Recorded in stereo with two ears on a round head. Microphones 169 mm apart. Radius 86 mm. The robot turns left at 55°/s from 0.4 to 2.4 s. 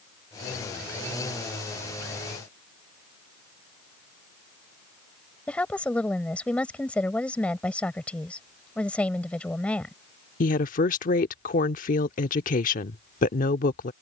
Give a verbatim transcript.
To help us a little in this, we must consider what is meant by Socrates, or the same individual man. He had a first-rate cornfield education, but no booklet.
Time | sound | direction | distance
5.5 | a woman speaking | 5° left (ahead or behind) | ?
10.4 | a woman speaking | 45° left (ahead or behind) | ?